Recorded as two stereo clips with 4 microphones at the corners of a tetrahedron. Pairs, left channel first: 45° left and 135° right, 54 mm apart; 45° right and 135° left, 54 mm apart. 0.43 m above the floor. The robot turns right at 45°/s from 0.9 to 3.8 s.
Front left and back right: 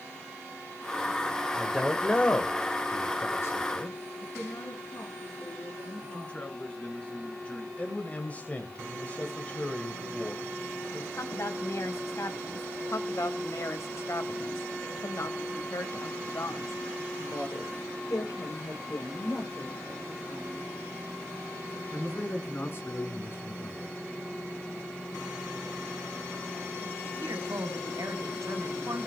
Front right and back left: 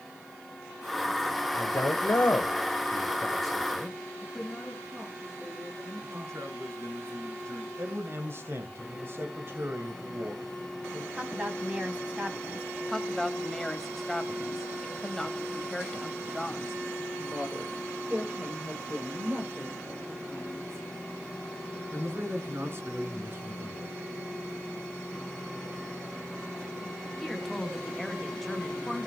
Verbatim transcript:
I don't know. Edward M. Stanton, the Secretary of War. Talk about the mayor's extravagance. Talk about the mayor's extravagance. Could not be compared to Uncle John's. Brother, there can have been nothing. I'm afraid I cannot spare you this one. We are told that the Arabic German formed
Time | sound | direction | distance
1.5 | a man speaking | 40° right | 1.5 m
4.2 | a woman speaking | 70° left | 6 m
6.0 | a man speaking | 110° left | 6 m
7.8 | a man speaking | 105° left | 2.5 m
11.1 | a woman speaking | 70° left | 3 m
12.9 | a woman speaking | 40° left | 2.5 m
17.2 | a woman speaking | 75° left | 9.5 m
21.9 | a man speaking | 90° left | 4.5 m
27.2 | a woman speaking | 130° right | 4 m